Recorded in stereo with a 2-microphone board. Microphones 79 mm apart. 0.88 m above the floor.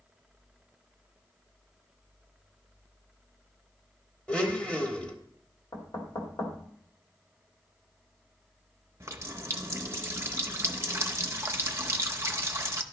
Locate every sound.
4.3 s a blender: 15° left (ahead or behind), 1.4 m
5.7 s knocking: 60° left (ahead or behind), 2.5 m
9.0 s a running tap: 35° right (ahead or behind), 0.7 m